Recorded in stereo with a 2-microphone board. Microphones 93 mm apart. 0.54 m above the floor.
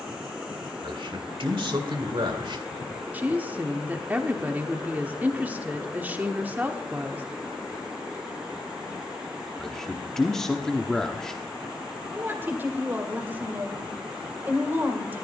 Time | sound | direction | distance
0.8 | a man speaking | 65° right (ahead or behind) | 1.7 m
3.1 | a woman speaking | 20° right (ahead or behind) | 1.0 m
9.6 | a man speaking | 5° left (ahead or behind) | 0.8 m
12.1 | a woman speaking | 25° right (ahead or behind) | 2 m